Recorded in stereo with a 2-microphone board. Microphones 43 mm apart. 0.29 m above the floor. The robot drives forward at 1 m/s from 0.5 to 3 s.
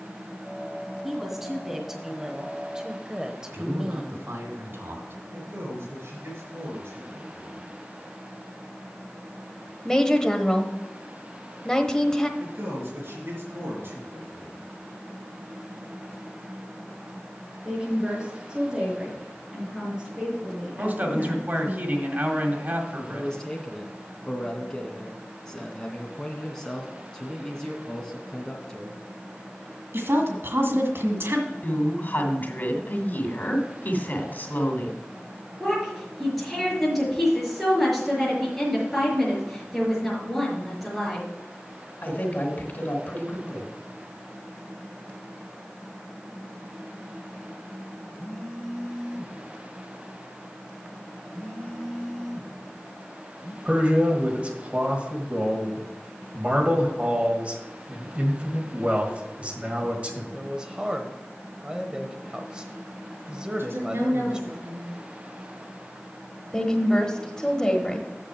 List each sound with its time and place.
1.0 s a woman speaking: 5° right (ahead or behind), 2.0 m; by 4.2 s 15° right (ahead or behind), 0.9 m
3.5 s a man speaking: 65° right (ahead or behind), 2.5 m
5.3 s a man speaking: 75° right (ahead or behind), 3.5 m
9.8 s a woman speaking: 15° left (ahead or behind), 1.0 m
12.4 s a man speaking: 55° right (ahead or behind), 4 m
17.6 s a woman speaking: 15° right (ahead or behind), 5 m
20.8 s a man speaking: 40° right (ahead or behind), 1.8 m
23.1 s a man speaking: 15° left (ahead or behind), 2.5 m
29.9 s a woman speaking: 60° right (ahead or behind), 1.9 m
31.6 s a woman speaking: 50° left (ahead or behind), 2 m
35.6 s a woman speaking: 5° left (ahead or behind), 5 m
42.0 s a man speaking: 45° left (ahead or behind), 2 m
48.2 s a phone buzzing: 20° left (ahead or behind), 4 m
53.6 s a man speaking: 30° right (ahead or behind), 1.8 m
60.3 s a man speaking: 15° right (ahead or behind), 1.0 m
63.6 s a woman speaking: 65° right (ahead or behind), 4.5 m
66.5 s a woman speaking: 15° left (ahead or behind), 1.5 m